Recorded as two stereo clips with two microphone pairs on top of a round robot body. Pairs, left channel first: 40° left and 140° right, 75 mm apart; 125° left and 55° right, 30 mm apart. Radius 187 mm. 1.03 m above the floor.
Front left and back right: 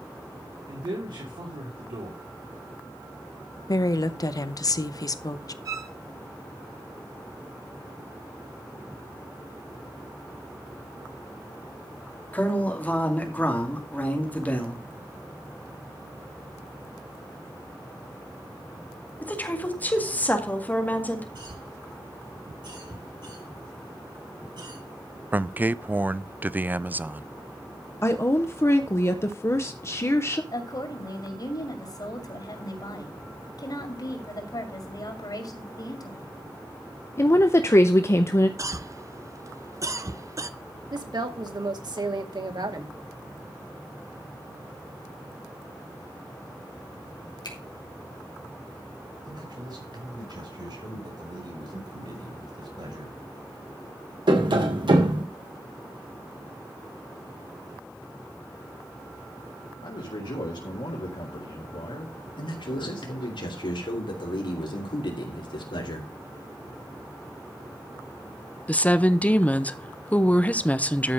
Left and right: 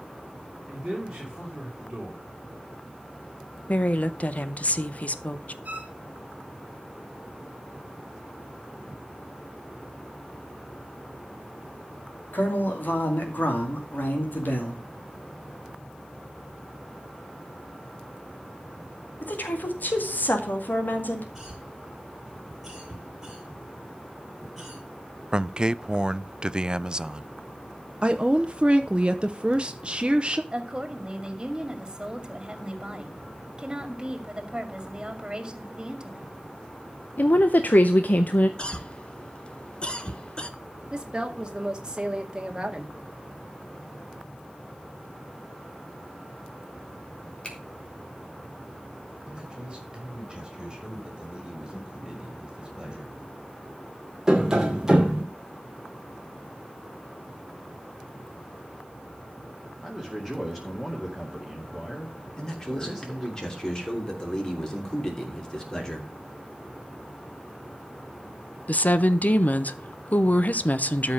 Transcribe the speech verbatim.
And then she found her at the door. Mary looked at him to see if he spoke. Colonel von Grom rang the bell. It's a trifle too subtle for a man's end. From Cape Horn to the Amazon. I own frankly at the first sheer sh- Accordingly, the union of the soul to a heavenly body cannot be for the purpose of the operations of the intellect. In one of the trees we came to an... This belt was the most salient thing about him. I was rejoiced when one of the company inquired. The naturalist's friendly gesture showed that the lady was included in his displeasure. The seven demons, who were his messengers,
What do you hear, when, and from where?
0.7 s a man speaking: 125° right, 2.5 m
3.7 s a woman speaking: 85° left, 0.8 m
5.7 s a violin: 85° right, 1.3 m
12.3 s a man speaking: 115° left, 2.5 m
19.2 s a woman speaking: 110° left, 2 m
21.4 s a cough: 145° right, 8 m
25.3 s a man speaking: 90° right, 0.6 m
28.0 s a woman speaking: 10° right, 1.0 m
30.5 s a woman speaking: 5° left, 2.5 m
37.2 s a woman speaking: 100° left, 0.6 m
38.6 s a cough: straight behind, 1.2 m
40.9 s a woman speaking: 115° right, 2.5 m
47.4 s a finger snap: 70° left, 3 m
49.2 s a man speaking: 120° right, 6.5 m
54.3 s tapping: 125° right, 2.5 m
59.8 s a man speaking: 45° left, 2.5 m
62.4 s a man speaking: 55° left, 3 m
68.7 s a woman speaking: 115° left, 1.0 m